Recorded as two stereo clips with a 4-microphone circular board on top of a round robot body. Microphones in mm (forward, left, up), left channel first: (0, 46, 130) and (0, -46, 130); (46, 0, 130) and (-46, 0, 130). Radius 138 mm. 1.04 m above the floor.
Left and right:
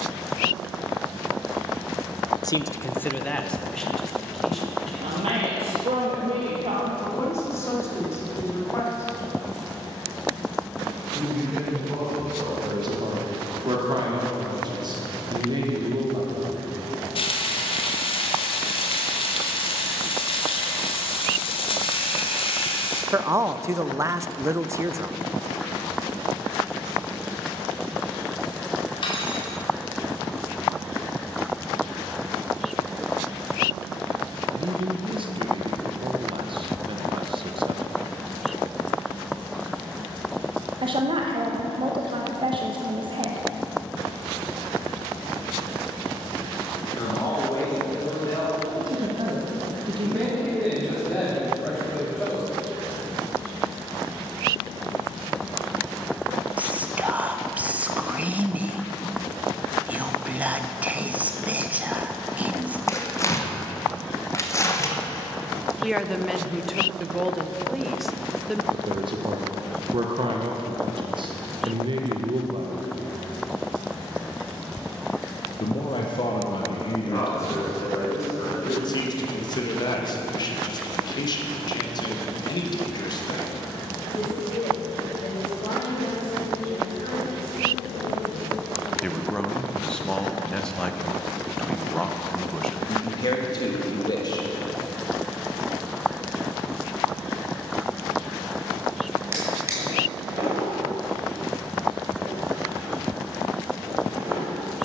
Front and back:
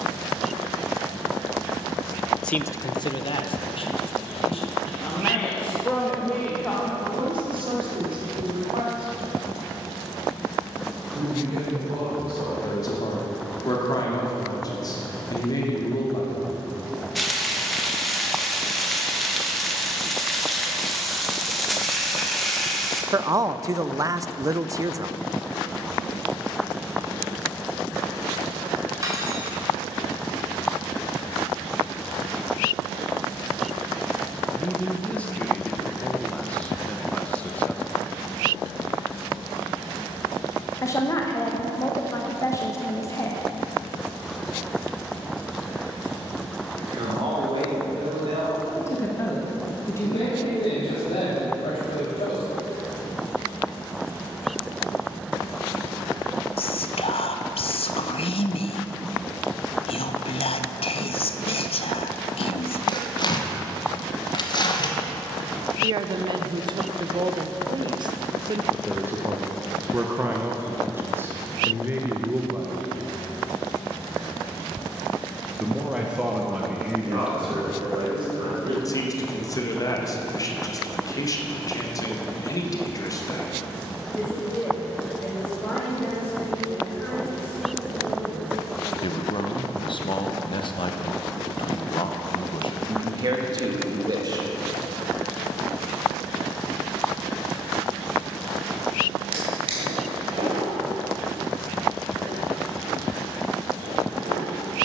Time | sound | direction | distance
2.4 | a man speaking | 80° left | 0.6 m
5.0 | a woman speaking | 75° right | 1.4 m
7.0 | a woman speaking | 155° left | 2 m
11.1 | a man speaking | 170° right | 5 m
12.5 | a man speaking | 50° right | 2.5 m
17.1 | frying | 90° left | 1.7 m
23.1 | a man speaking | 140° right | 0.5 m
29.0 | cutlery clinking | 125° left | 1.7 m
34.5 | a man speaking | 75° right | 1.2 m
40.8 | a woman speaking | 60° right | 0.9 m
46.7 | a man speaking | 145° left | 3.5 m
48.6 | a woman speaking | 60° right | 1.7 m
50.0 | a man speaking | 10° left | 4 m
56.6 | whispering | 15° right | 0.7 m
62.9 | tearing paper | 35° left | 1.3 m
65.8 | a woman speaking | 175° right | 1.0 m
68.7 | a man speaking | 115° right | 1.0 m
75.6 | a man speaking | 105° left | 1.3 m
77.0 | a man speaking | 150° left | 3.5 m
78.8 | a man speaking | 50° left | 1.8 m
84.1 | a woman speaking | 75° left | 3 m
89.0 | a man speaking | 10° left | 1.1 m
92.9 | a man speaking | 135° left | 1.7 m
99.3 | a drawer | 155° right | 2 m